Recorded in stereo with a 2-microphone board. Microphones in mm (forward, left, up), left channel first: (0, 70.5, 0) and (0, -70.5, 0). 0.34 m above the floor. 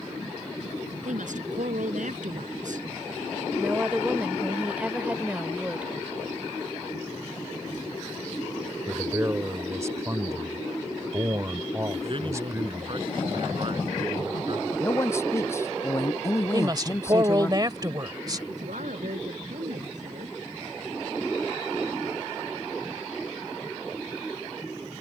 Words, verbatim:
He must have quarrelled afterwards. No other woman whom he ever had known would. For the bearer was plundered, borne off his booty. No one speaks, or in any way he must have quarrelled afterwards.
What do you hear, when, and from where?
1.1 s a woman speaking: 75° right (ahead or behind)
3.6 s a woman speaking: 10° right (ahead or behind)
8.9 s a man speaking: 20° right (ahead or behind)
12.0 s a man speaking: 40° right (ahead or behind)
14.8 s a man speaking: 20° left (ahead or behind)
16.5 s a woman speaking: 30° right (ahead or behind)
18.5 s a woman speaking: 70° right (ahead or behind)